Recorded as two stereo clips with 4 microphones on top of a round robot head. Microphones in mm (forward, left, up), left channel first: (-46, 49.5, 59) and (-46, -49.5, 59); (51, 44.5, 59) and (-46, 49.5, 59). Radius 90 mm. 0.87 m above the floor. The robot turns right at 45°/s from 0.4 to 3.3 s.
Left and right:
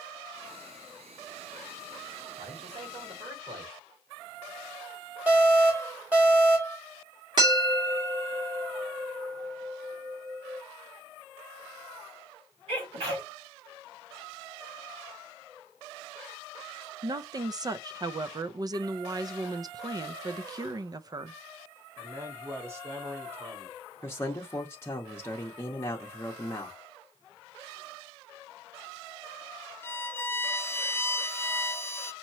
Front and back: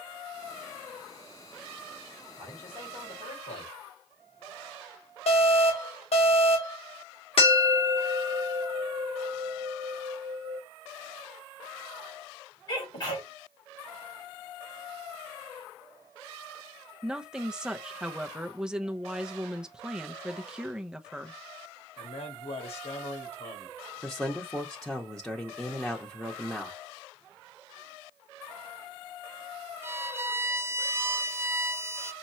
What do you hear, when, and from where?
2.4 s a man speaking: 80° right, 4 m; by 3.7 s 35° right, 4 m
5.3 s an alarm: 15° right, 1.4 m
7.4 s a bell: 40° right, 2 m
12.7 s a sneeze: 55° right, 3.5 m
17.0 s a woman speaking: 105° right, 0.5 m
22.0 s a man speaking: 20° right, 1.8 m
24.0 s a man speaking: 75° left, 0.9 m
29.8 s a violin: 135° left, 0.5 m